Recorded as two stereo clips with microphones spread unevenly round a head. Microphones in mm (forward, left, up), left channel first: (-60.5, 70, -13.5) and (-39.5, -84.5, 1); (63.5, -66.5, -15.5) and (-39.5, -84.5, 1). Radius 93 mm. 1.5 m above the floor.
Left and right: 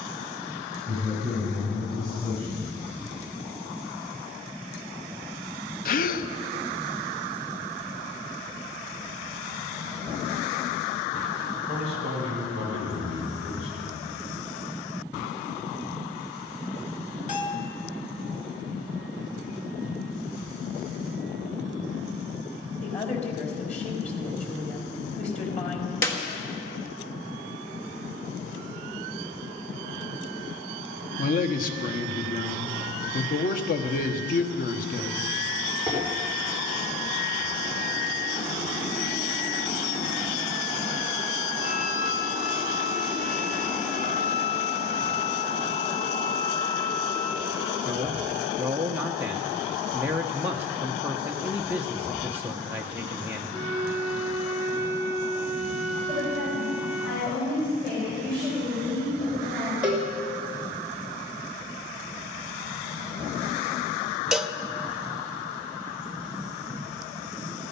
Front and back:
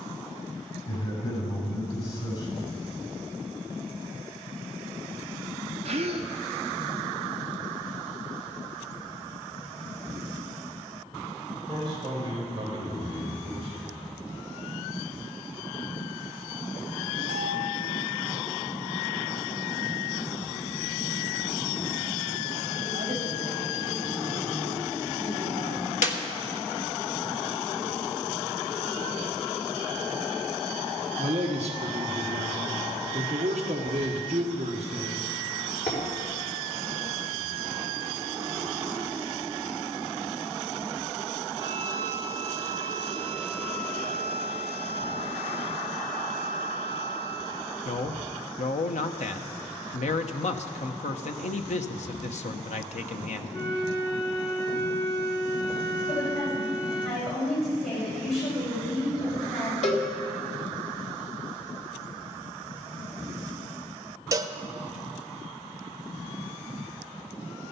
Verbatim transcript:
Exatamente, é muito interessante. Qual história vale ouvir por ti? My leg is scraped. But the worst of it is, Jupiter is dead. Joel? No, not that. Marriage must come first in any business of this sort that I've taken hand in. It doesn't. I only say usually leave the pen.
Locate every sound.
0.9 s a man speaking: 20° right, 8 m
5.8 s a gasp: 130° left, 0.8 m
11.7 s a man speaking: 80° left, 6.5 m
17.3 s a bell: 140° left, 2 m
22.8 s a woman speaking: 145° left, 4 m
26.0 s a clap: 25° left, 1.4 m
31.2 s a man speaking: 130° left, 1.4 m
35.9 s tapping: straight ahead, 5 m
41.6 s a violin: 70° left, 7.5 m
47.9 s a man speaking: straight ahead, 0.9 m
53.5 s a flute: 40° right, 1.3 m
56.1 s a woman speaking: 10° left, 5.5 m
59.8 s a cowbell: 5° left, 3 m
64.3 s a cowbell: 160° right, 0.8 m